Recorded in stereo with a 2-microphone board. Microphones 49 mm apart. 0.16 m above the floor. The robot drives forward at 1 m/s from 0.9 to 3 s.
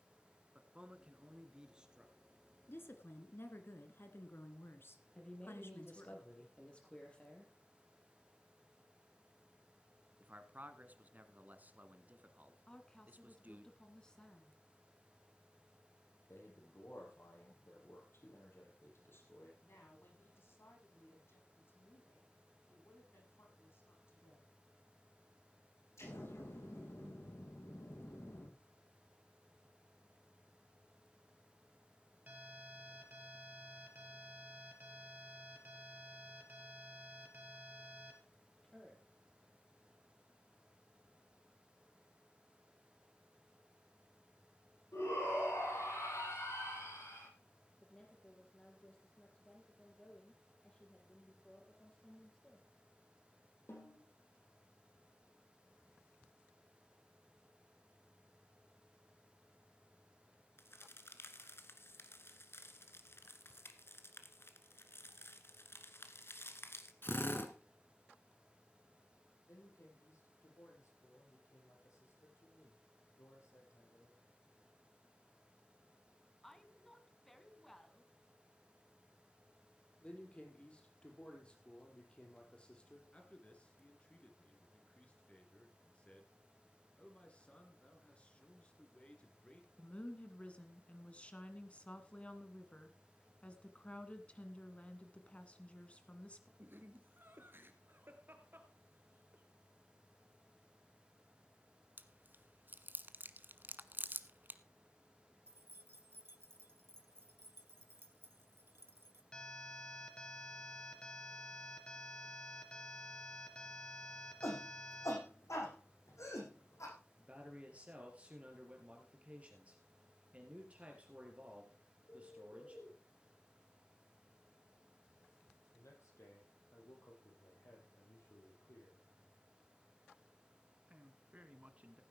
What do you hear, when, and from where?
0.6 s a man speaking: 25° right (ahead or behind), 1.6 m; by 2.1 s 15° right (ahead or behind), 2.5 m
2.7 s a woman speaking: 50° left (ahead or behind), 2 m
5.2 s a man speaking: 20° left (ahead or behind), 4 m
10.2 s a man speaking: 35° right (ahead or behind), 1.3 m
12.7 s a woman speaking: 15° left (ahead or behind), 2.0 m
16.3 s a man speaking: 50° left (ahead or behind), 5 m
19.6 s a woman speaking: 50° left (ahead or behind), 7.5 m
26.0 s an explosion: 70° left (ahead or behind), 8.5 m
32.3 s an alarm: 35° right (ahead or behind), 3 m
38.6 s a man speaking: 10° left (ahead or behind), 4.5 m
44.9 s a shout: 75° left (ahead or behind), 6.5 m
47.8 s a woman speaking: 25° left (ahead or behind), 3.5 m
53.7 s a snare drum: 55° left (ahead or behind), 5 m
60.6 s a crack: 55° left (ahead or behind), 1.5 m
67.0 s a drill: 50° left (ahead or behind), 1.7 m
69.5 s a man speaking: 75° left (ahead or behind), 5 m
76.4 s a woman speaking: 5° left (ahead or behind), 1.5 m
80.0 s a man speaking: 20° left (ahead or behind), 4 m
83.1 s a man speaking: 25° left (ahead or behind), 3 m
89.8 s a woman speaking: 25° left (ahead or behind), 1.4 m
96.6 s laughter: 45° right (ahead or behind), 2 m
102.0 s chewing: 40° right (ahead or behind), 0.8 m
105.5 s keys jangling: 55° right (ahead or behind), 1.4 m
109.3 s an alarm: 20° left (ahead or behind), 2.5 m
114.4 s a shout: 80° left, 6.5 m
117.2 s a man speaking: 25° right (ahead or behind), 3.5 m
122.1 s a bird: 55° left (ahead or behind), 3.5 m
125.7 s a man speaking: 75° left (ahead or behind), 5.5 m
130.9 s a man speaking: 30° right (ahead or behind), 1.2 m